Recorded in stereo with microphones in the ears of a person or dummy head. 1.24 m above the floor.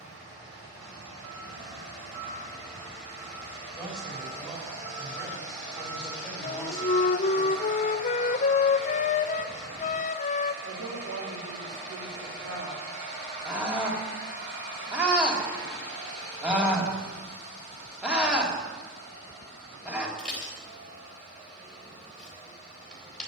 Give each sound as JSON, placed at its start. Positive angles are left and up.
{"t": 3.8, "sound": "a man speaking", "side_deg": -30, "distance_m": 6.5}
{"t": 6.4, "sound": "a flute", "side_deg": 45, "distance_m": 0.5}
{"t": 10.6, "sound": "a woman speaking", "side_deg": -75, "distance_m": 3.5}
{"t": 13.4, "sound": "a scream", "side_deg": -5, "distance_m": 3.0}
{"t": 20.2, "sound": "dishes clattering", "side_deg": 5, "distance_m": 3.5}